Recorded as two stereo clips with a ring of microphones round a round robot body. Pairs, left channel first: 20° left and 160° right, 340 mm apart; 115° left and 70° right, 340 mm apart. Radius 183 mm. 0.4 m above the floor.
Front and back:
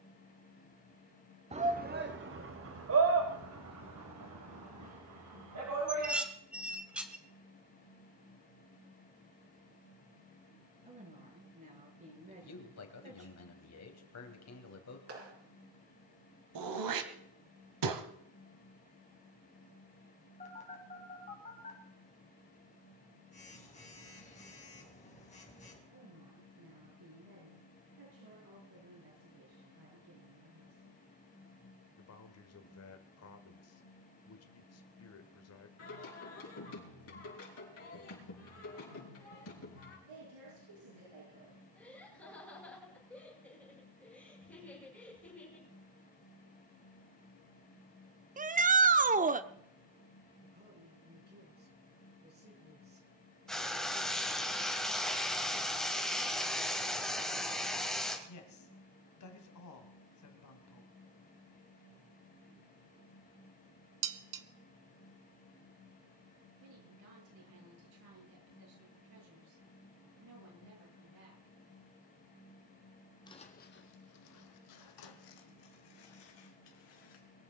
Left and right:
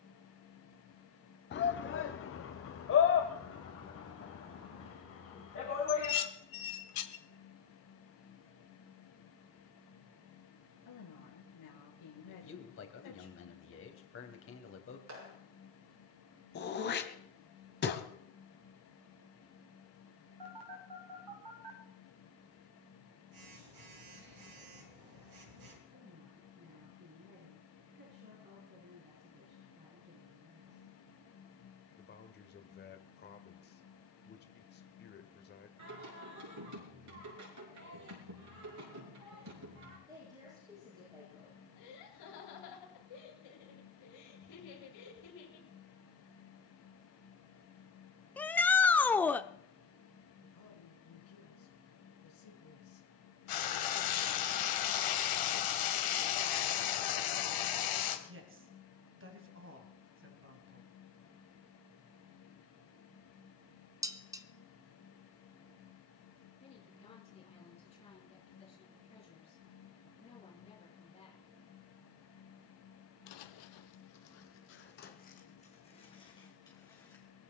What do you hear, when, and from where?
1.5 s a shout: 145° left, 1.0 m; by 6.2 s 165° left, 4 m
5.9 s dishes clattering: 115° left, 1.8 m
10.8 s a woman speaking: 135° left, 8.5 m
12.3 s a man speaking: 60° left, 3 m
15.1 s a clap: 110° right, 6 m
16.6 s throat clearing: 175° left, 1.7 m
20.4 s a phone buzzing: 45° right, 3.5 m
25.9 s a woman speaking: 130° right, 6.5 m
32.0 s a man speaking: 55° left, 1.6 m
35.8 s singing: 30° right, 5.5 m
40.1 s a woman speaking: 145° right, 8 m
41.8 s laughter: 110° left, 9 m
48.4 s a shout: 170° right, 1.0 m
50.4 s a man speaking: 140° left, 6 m
53.5 s frying: 110° left, 2.5 m
58.3 s a man speaking: 15° right, 2.5 m
64.0 s dishes clattering: 145° right, 1.2 m
66.6 s a woman speaking: 175° right, 8.5 m
73.3 s footsteps: 100° left, 1.1 m; by 77.2 s 30° left, 3 m